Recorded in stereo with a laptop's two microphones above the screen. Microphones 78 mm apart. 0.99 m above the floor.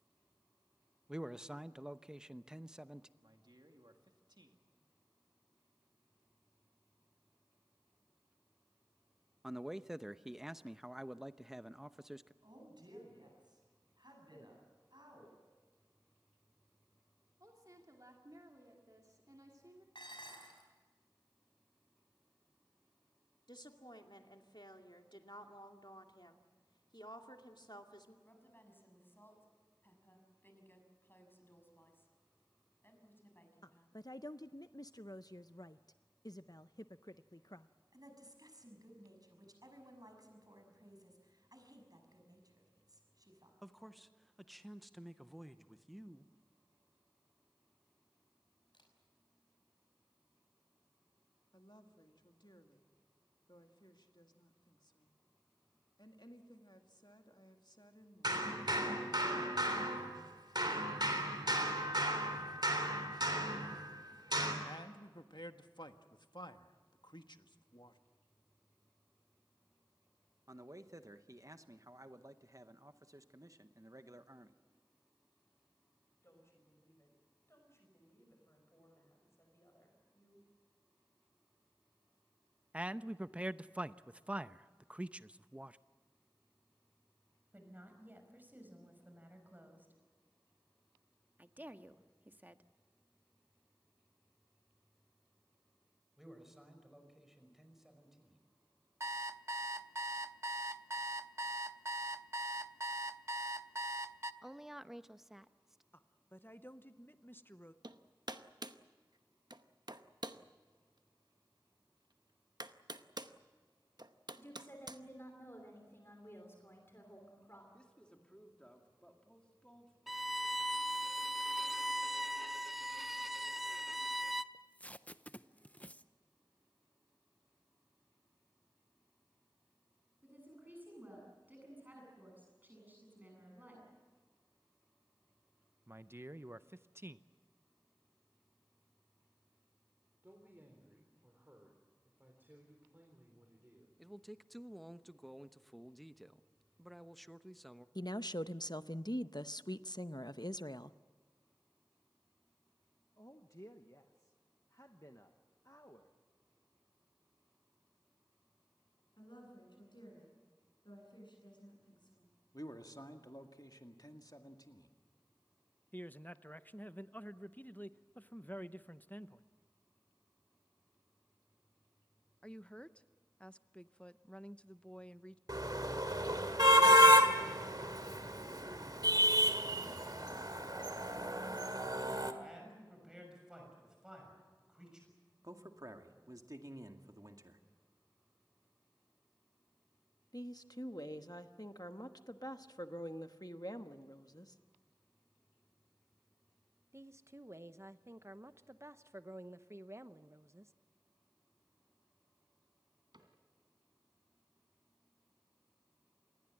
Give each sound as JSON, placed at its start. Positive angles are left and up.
{"t": 1.1, "sound": "a man speaking", "side_deg": -10, "distance_m": 0.9}
{"t": 3.2, "sound": "a man speaking", "side_deg": -65, "distance_m": 2.0}
{"t": 9.4, "sound": "a man speaking", "side_deg": -5, "distance_m": 0.6}
{"t": 12.4, "sound": "a man speaking", "side_deg": -70, "distance_m": 9.5}
{"t": 17.4, "sound": "a woman speaking", "side_deg": -50, "distance_m": 2.5}
{"t": 19.9, "sound": "dishes clattering", "side_deg": 85, "distance_m": 5.5}
{"t": 23.5, "sound": "a woman speaking", "side_deg": 70, "distance_m": 2.5}
{"t": 28.2, "sound": "a woman speaking", "side_deg": 30, "distance_m": 6.5}
{"t": 33.6, "sound": "a woman speaking", "side_deg": 55, "distance_m": 0.5}
{"t": 37.9, "sound": "a woman speaking", "side_deg": -55, "distance_m": 6.0}
{"t": 43.6, "sound": "a man speaking", "side_deg": 0, "distance_m": 0.8}
{"t": 48.7, "sound": "a camera shutter", "side_deg": 85, "distance_m": 5.5}
{"t": 51.5, "sound": "a woman speaking", "side_deg": 70, "distance_m": 2.0}
{"t": 58.2, "sound": "hammering", "side_deg": -65, "distance_m": 3.5}
{"t": 64.7, "sound": "a man speaking", "side_deg": 70, "distance_m": 1.2}
{"t": 70.5, "sound": "a man speaking", "side_deg": -45, "distance_m": 1.1}
{"t": 76.2, "sound": "a woman speaking", "side_deg": 35, "distance_m": 6.0}
{"t": 82.7, "sound": "a man speaking", "side_deg": -15, "distance_m": 0.6}
{"t": 87.5, "sound": "a woman speaking", "side_deg": -25, "distance_m": 6.0}
{"t": 91.4, "sound": "a woman speaking", "side_deg": -20, "distance_m": 1.3}
{"t": 96.2, "sound": "a man speaking", "side_deg": -5, "distance_m": 5.5}
{"t": 99.0, "sound": "an alarm clock", "side_deg": -40, "distance_m": 0.6}
{"t": 104.4, "sound": "a woman speaking", "side_deg": -5, "distance_m": 0.9}
{"t": 105.9, "sound": "a woman speaking", "side_deg": 30, "distance_m": 0.9}
{"t": 107.8, "sound": "hammering", "side_deg": -60, "distance_m": 0.8}
{"t": 114.3, "sound": "a woman speaking", "side_deg": 30, "distance_m": 3.0}
{"t": 117.7, "sound": "a man speaking", "side_deg": 10, "distance_m": 2.5}
{"t": 120.1, "sound": "a violin", "side_deg": -5, "distance_m": 0.6}
{"t": 124.5, "sound": "tape being pulled", "side_deg": 20, "distance_m": 0.6}
{"t": 130.2, "sound": "a woman speaking", "side_deg": -25, "distance_m": 7.5}
{"t": 135.9, "sound": "a man speaking", "side_deg": -30, "distance_m": 0.7}
{"t": 140.2, "sound": "a man speaking", "side_deg": -25, "distance_m": 4.0}
{"t": 144.0, "sound": "a man speaking", "side_deg": 5, "distance_m": 0.9}
{"t": 147.9, "sound": "a woman speaking", "side_deg": 60, "distance_m": 0.6}
{"t": 153.2, "sound": "a man speaking", "side_deg": 45, "distance_m": 1.1}
{"t": 159.2, "sound": "a woman speaking", "side_deg": 75, "distance_m": 9.5}
{"t": 162.5, "sound": "a man speaking", "side_deg": 55, "distance_m": 2.0}
{"t": 165.9, "sound": "a man speaking", "side_deg": 25, "distance_m": 0.8}
{"t": 172.4, "sound": "a woman speaking", "side_deg": 15, "distance_m": 0.7}
{"t": 175.5, "sound": "a car horn", "side_deg": -55, "distance_m": 2.0}
{"t": 182.4, "sound": "a man speaking", "side_deg": -10, "distance_m": 6.5}
{"t": 185.4, "sound": "a man speaking", "side_deg": -50, "distance_m": 2.0}
{"t": 190.3, "sound": "a woman speaking", "side_deg": 55, "distance_m": 1.0}
{"t": 196.9, "sound": "a woman speaking", "side_deg": -35, "distance_m": 0.9}
{"t": 203.1, "sound": "a cupboard door", "side_deg": -75, "distance_m": 2.5}